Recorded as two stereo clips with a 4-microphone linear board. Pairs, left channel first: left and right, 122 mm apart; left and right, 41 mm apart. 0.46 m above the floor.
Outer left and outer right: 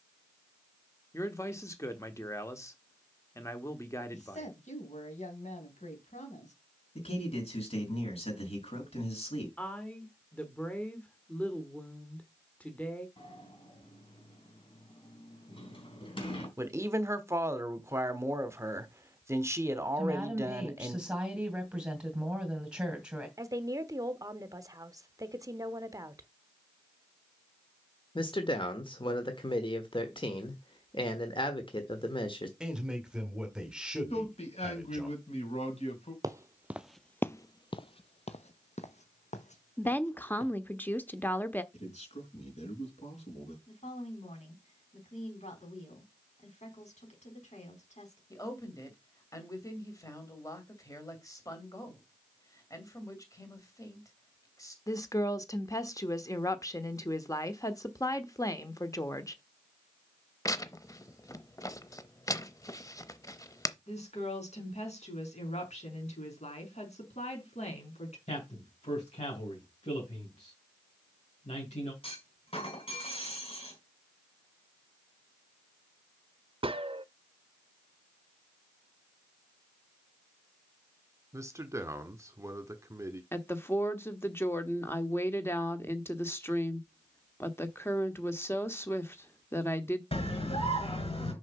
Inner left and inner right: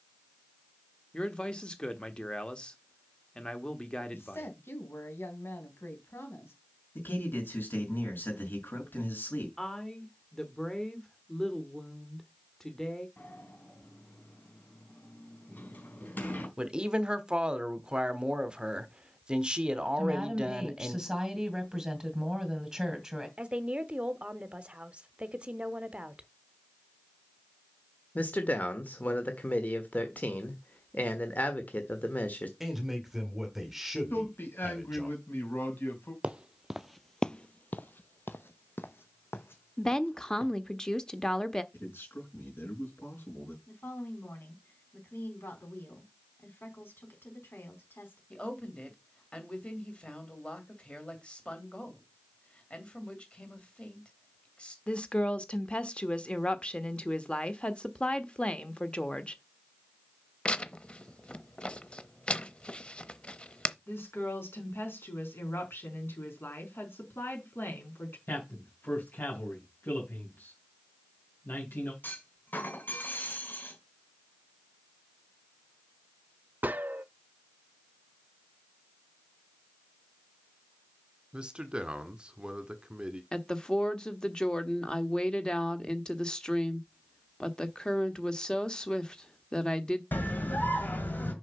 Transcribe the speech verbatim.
Your advice is good, my dear Alice, and I will be It guided by it. said you were a young man of great promise. The katydids who stayed near said that he croaked in his sleep. I, the brave little wound, today would even her father require more of her than she had already Madam done. H, and society represented more than the church. Or... As they neared the old omnibus house, they could see no one about. Mister Downs, one of the committee of thirteen, and an advocate of the measures, and make them what they should be. Don't be angry with me, Roger. Ben calmly produced a dollar bill. It struck me that it was possible that... The following morning, McLean brought the wheel, and Freckles took it to the trail to test it. He opened it, and within he found a lock of hair like spun gold, and from which came a faint... This girl's tempestuous irruption into his life had supplied flame for George. This girl's tempestuous irruption into his life had supplied flame for... Captain, First Cavalry, Philippines, nineteen oh... Mister Downs, one of the committee. At the fords of the Jordan, I waded out into the stream, but the current was so swift that I did...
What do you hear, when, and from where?
1.1 s a man speaking: 25° left (ahead or behind), 1.2 m
4.1 s a woman speaking: 75° left (ahead or behind), 3 m
7.0 s a man speaking: 60° left (ahead or behind), 5.5 m
9.6 s a woman speaking: 10° left (ahead or behind), 1.4 m
13.2 s a sliding door: 45° left (ahead or behind), 4 m
16.6 s a man speaking: 25° right (ahead or behind), 1.1 m
20.0 s a woman speaking: 5° right (ahead or behind), 2.5 m
23.4 s a woman speaking: 30° right (ahead or behind), 0.9 m
28.1 s a man speaking: 40° left (ahead or behind), 1.3 m
32.6 s a man speaking: 10° right (ahead or behind), 1.7 m
34.1 s a man speaking: 60° left (ahead or behind), 4 m
36.2 s footsteps: 30° right (ahead or behind), 0.7 m; by 40.5 s 75° left (ahead or behind), 2.0 m
39.8 s a woman speaking: 15° left (ahead or behind), 0.8 m
41.7 s a man speaking: 65° left (ahead or behind), 4.5 m
43.7 s a woman speaking: 70° left (ahead or behind), 4.5 m
48.3 s a woman speaking: 25° left (ahead or behind), 2.5 m
54.9 s a woman speaking: 25° left (ahead or behind), 1.1 m
60.5 s tearing paper: 30° left (ahead or behind), 0.7 m
63.9 s a woman speaking: 65° left (ahead or behind), 4.5 m
68.3 s a man speaking: 60° left (ahead or behind), 3.5 m
72.0 s a clunk: 50° left (ahead or behind), 4.5 m
76.6 s a gunshot: 45° right (ahead or behind), 0.6 m
81.3 s a man speaking: 25° right (ahead or behind), 1.4 m
83.3 s a woman speaking: 20° left (ahead or behind), 1.2 m
90.1 s a scream: 55° left (ahead or behind), 5.5 m